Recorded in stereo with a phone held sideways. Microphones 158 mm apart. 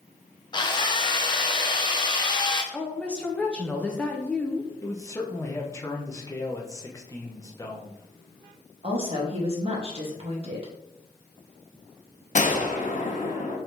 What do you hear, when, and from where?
0.5 s a drill: 30° left (ahead or behind), 0.6 m
2.7 s a woman speaking: 10° left (ahead or behind), 0.6 m
4.8 s a man speaking: 20° left (ahead or behind), 0.9 m
8.8 s a woman speaking: 35° right (ahead or behind), 1.4 m
12.3 s a gunshot: 50° left (ahead or behind), 0.8 m